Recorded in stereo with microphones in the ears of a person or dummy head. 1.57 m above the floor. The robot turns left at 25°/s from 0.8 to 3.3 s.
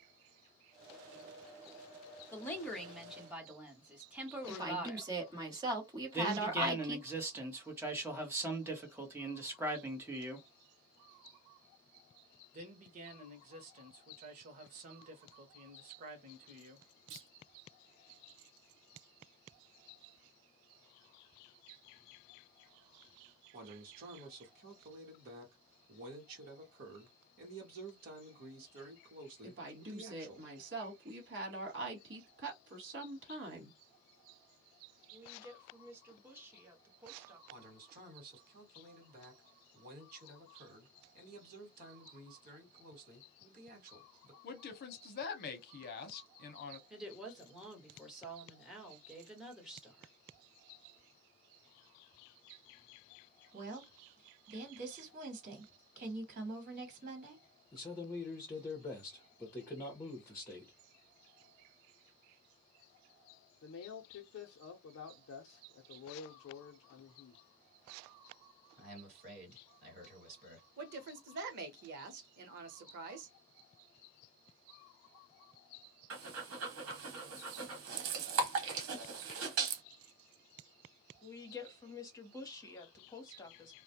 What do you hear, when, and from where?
2.3 s a woman speaking: 15° left (ahead or behind), 1.0 m; by 5.1 s 10° right (ahead or behind), 1.0 m
4.5 s a woman speaking: 20° right (ahead or behind), 1.1 m
6.1 s a man speaking: 10° right (ahead or behind), 0.9 m
12.5 s a man speaking: 30° right (ahead or behind), 0.6 m
17.1 s a clunk: 65° right (ahead or behind), 1.0 m
23.5 s a man speaking: 50° right (ahead or behind), 1.0 m
29.4 s a woman speaking: 60° right (ahead or behind), 1.3 m
35.1 s a woman speaking: 10° right (ahead or behind), 1.2 m
37.5 s a man speaking: 50° right (ahead or behind), 1.4 m
44.4 s a woman speaking: 55° left (ahead or behind), 0.8 m
46.9 s a woman speaking: centre (ahead or behind), 1.2 m
53.5 s a woman speaking: 45° right (ahead or behind), 1.6 m
57.7 s a man speaking: 15° left (ahead or behind), 0.9 m
63.6 s a man speaking: 60° left (ahead or behind), 0.5 m
68.8 s a man speaking: 45° right (ahead or behind), 1.5 m
70.8 s a woman speaking: 55° right (ahead or behind), 0.7 m
76.1 s breathing: 65° right (ahead or behind), 1.0 m
81.2 s a woman speaking: 20° left (ahead or behind), 1.0 m